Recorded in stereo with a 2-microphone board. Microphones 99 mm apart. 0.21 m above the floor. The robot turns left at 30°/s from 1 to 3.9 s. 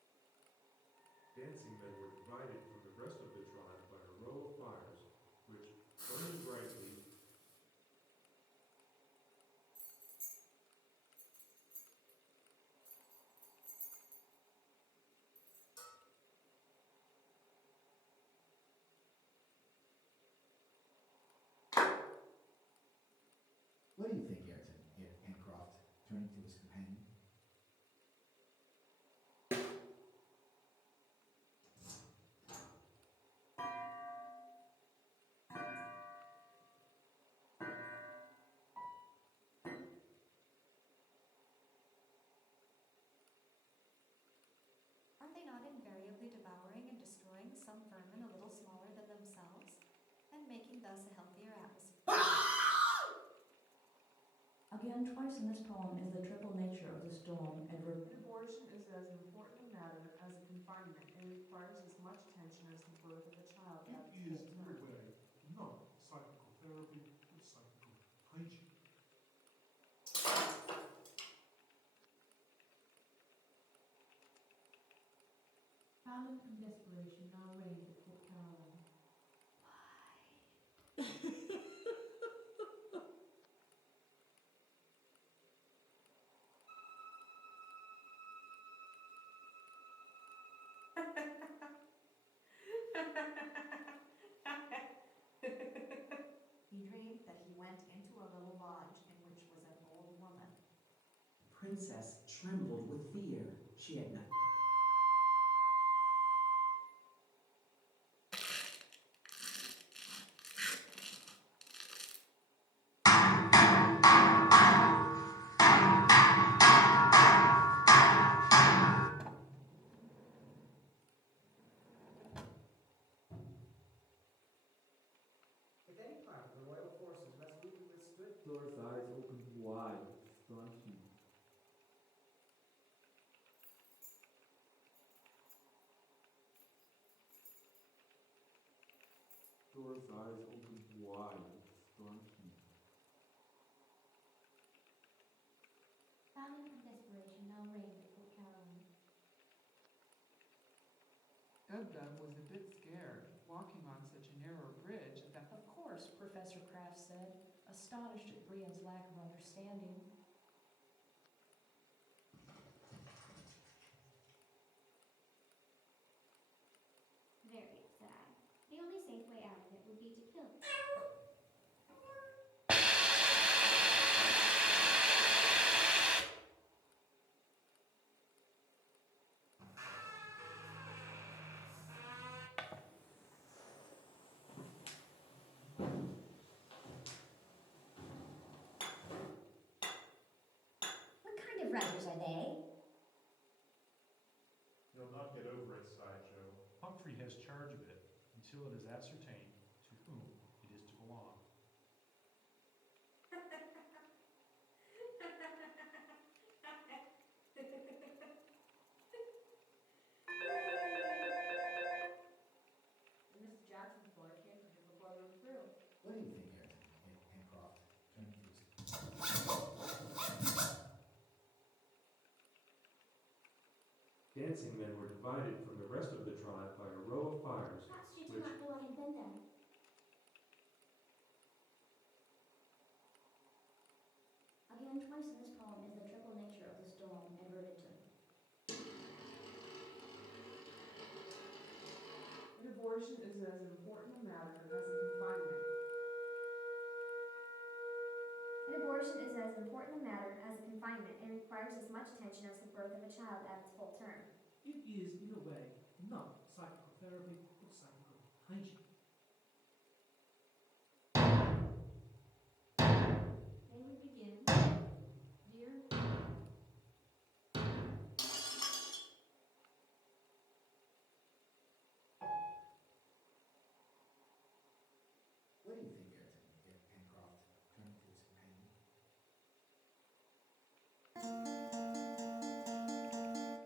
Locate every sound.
1.4 s a man speaking: 170° left, 3 m; by 7.0 s 90° left, 3 m
6.0 s a hiss: 50° left (ahead or behind), 2.0 m
9.8 s keys jangling: 70° left (ahead or behind), 2 m
15.8 s a bell: 50° left (ahead or behind), 2.0 m
21.7 s a clap: 40° left (ahead or behind), 1.1 m
24.0 s a man speaking: 40° left (ahead or behind), 1.5 m
29.5 s a snare drum: 25° right (ahead or behind), 1.1 m
31.6 s a cupboard door: 55° left (ahead or behind), 3 m
33.6 s a clunk: 30° left (ahead or behind), 1.5 m
38.8 s a piano: 20° right (ahead or behind), 1.2 m
45.2 s a woman speaking: 5° left (ahead or behind), 1.0 m
52.1 s a scream: 15° right (ahead or behind), 1.0 m
54.7 s a woman speaking: 25° left (ahead or behind), 1.8 m
58.0 s a woman speaking: 35° right (ahead or behind), 1.3 m
63.9 s a man speaking: 45° right (ahead or behind), 1.6 m
70.1 s breaking glass: 60° left (ahead or behind), 2.5 m
76.0 s a woman speaking: 35° right (ahead or behind), 2.5 m
79.6 s whispering: 10° right (ahead or behind), 2.5 m
81.0 s a giggle: 70° left (ahead or behind), 0.6 m
86.7 s a violin: 65° left (ahead or behind), 2.0 m
91.0 s laughter: 15° left (ahead or behind), 1.1 m
96.7 s a woman speaking: 30° left (ahead or behind), 1.5 m
101.4 s a woman speaking: 40° left (ahead or behind), 3 m
104.3 s a flute: 55° right (ahead or behind), 1.0 m
108.3 s crushing: 5° left (ahead or behind), 0.6 m
113.0 s hammering: 45° left (ahead or behind), 0.6 m
119.2 s a sliding door: 10° right (ahead or behind), 0.5 m
123.3 s a cupboard door: 45° left (ahead or behind), 3 m
125.9 s a man speaking: 35° right (ahead or behind), 2.5 m
128.4 s a man speaking: 30° right (ahead or behind), 1.4 m
133.5 s keys jangling: centre (ahead or behind), 2.5 m
139.7 s a man speaking: 35° left (ahead or behind), 1.4 m
146.3 s a woman speaking: 30° right (ahead or behind), 1.8 m
151.7 s a woman speaking: 10° left (ahead or behind), 1.0 m
155.5 s a woman speaking: 5° left (ahead or behind), 1.2 m
162.3 s crumpling: 35° left (ahead or behind), 2.5 m
167.4 s a woman speaking: 20° left (ahead or behind), 1.4 m
170.6 s a cat meowing: 20° right (ahead or behind), 2.5 m
172.7 s a hiss: 10° right (ahead or behind), 0.7 m
179.6 s a squeak: 35° right (ahead or behind), 0.6 m
182.6 s footsteps: 5° left (ahead or behind), 0.9 m; by 189.3 s 65° left (ahead or behind), 3 m
188.8 s hammering: 60° left (ahead or behind), 2.5 m
191.2 s a woman speaking: centre (ahead or behind), 0.9 m
194.9 s a man speaking: 50° left (ahead or behind), 2.5 m
196.8 s a man speaking: 15° left (ahead or behind), 1.0 m
203.3 s laughter: 25° left (ahead or behind), 3 m
210.3 s a phone ringing: 10° left (ahead or behind), 1.6 m
213.3 s a woman speaking: 10° left (ahead or behind), 1.7 m
216.0 s a man speaking: 50° left (ahead or behind), 3 m
218.8 s a zipper: 10° right (ahead or behind), 1.1 m
224.3 s a man speaking: 45° left (ahead or behind), 1.5 m
227.9 s a woman speaking: 40° left (ahead or behind), 2.5 m
234.7 s a woman speaking: 5° left (ahead or behind), 2.5 m
238.7 s a dropped coin: 65° left (ahead or behind), 1.6 m
242.6 s a woman speaking: 60° left (ahead or behind), 2.5 m
244.7 s a flute: 50° left (ahead or behind), 0.7 m
248.7 s a woman speaking: 20° right (ahead or behind), 1.9 m
254.6 s a man speaking: 55° left (ahead or behind), 2.5 m
261.1 s a thud: 30° right (ahead or behind), 0.7 m
263.7 s a woman speaking: 30° right (ahead or behind), 2.5 m
265.9 s a thud: 60° right (ahead or behind), 0.6 m
268.2 s breaking glass: 50° left (ahead or behind), 1.1 m
272.2 s a piano: 15° left (ahead or behind), 1.8 m
275.6 s a man speaking: 30° left (ahead or behind), 2.5 m
281.1 s a guitar: 35° right (ahead or behind), 0.7 m